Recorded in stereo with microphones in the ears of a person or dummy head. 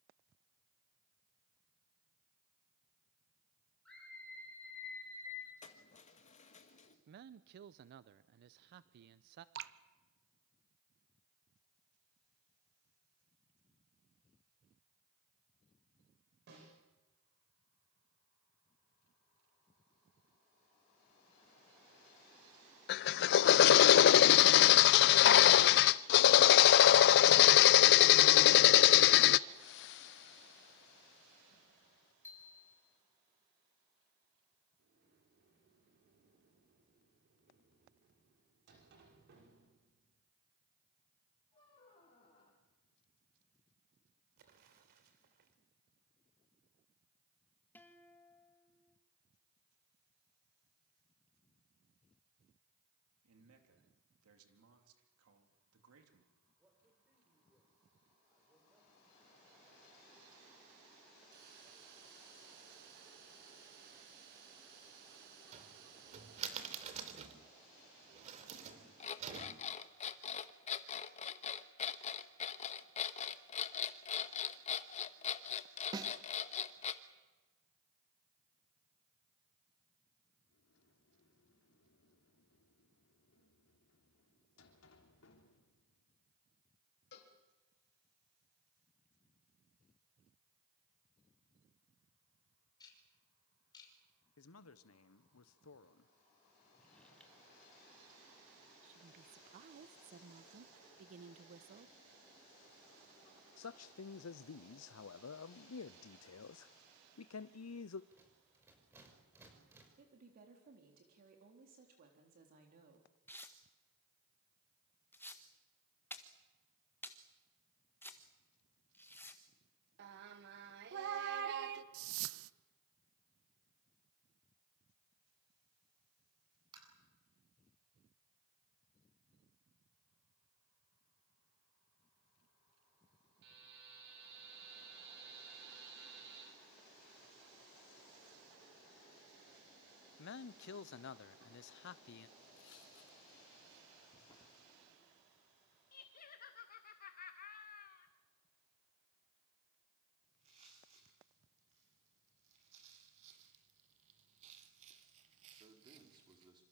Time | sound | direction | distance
3.9 | a scream | 5° left (ahead or behind) | 7.5 m
5.6 | keys jangling | 40° left (ahead or behind) | 1.7 m
7.1 | a man speaking | 60° right (ahead or behind) | 0.7 m
9.6 | dripping | 65° right (ahead or behind) | 1.0 m
16.5 | a snare drum | 55° right (ahead or behind) | 8.5 m
22.9 | a drill | 50° left (ahead or behind) | 0.5 m
29.5 | breathing | 60° left (ahead or behind) | 1.1 m
32.2 | a bicycle bell | 15° left (ahead or behind) | 5.5 m
34.8 | a sliding door | 50° right (ahead or behind) | 6 m
41.5 | a squeak | 30° left (ahead or behind) | 8.5 m
44.4 | an explosion | 50° right (ahead or behind) | 3 m
47.8 | a guitar | 10° left (ahead or behind) | 1.9 m
53.2 | a man speaking | 90° right | 3.5 m
56.6 | a man speaking | 10° right (ahead or behind) | 5.5 m
61.3 | a hiss | 60° right (ahead or behind) | 4.5 m
65.5 | a cupboard door | 40° right (ahead or behind) | 3 m
69.0 | an alarm clock | 35° left (ahead or behind) | 1.2 m
75.9 | a snare drum | 25° right (ahead or behind) | 2.0 m
80.5 | a sliding door | 75° left (ahead or behind) | 3.5 m
87.1 | a cowbell | 60° left (ahead or behind) | 4 m
92.8 | ticking | 25° left (ahead or behind) | 5.5 m
94.4 | a man speaking | 85° left | 1.1 m
96.7 | a drawer | 5° left (ahead or behind) | 4 m
98.8 | a woman speaking | 35° right (ahead or behind) | 0.8 m
103.6 | a man speaking | 85° left | 0.6 m
108.1 | a rattle | 15° right (ahead or behind) | 6 m
110.0 | a woman speaking | 45° right (ahead or behind) | 4 m
113.3 | tearing paper | 10° left (ahead or behind) | 1.6 m
120.0 | singing | 65° right (ahead or behind) | 1.7 m
121.9 | a whoosh | 75° right (ahead or behind) | 0.8 m
126.7 | tapping | 25° right (ahead or behind) | 8 m
133.4 | a buzzer | 65° right (ahead or behind) | 9.5 m
140.2 | a man speaking | 65° left (ahead or behind) | 0.6 m
142.4 | footsteps | 65° left (ahead or behind) | 6.5 m
144.1 | footsteps | 20° left (ahead or behind) | 5.5 m
145.9 | laughter | 50° left (ahead or behind) | 2.5 m
150.2 | footsteps | 40° right (ahead or behind) | 7.5 m
155.5 | a man speaking | 20° right (ahead or behind) | 4.5 m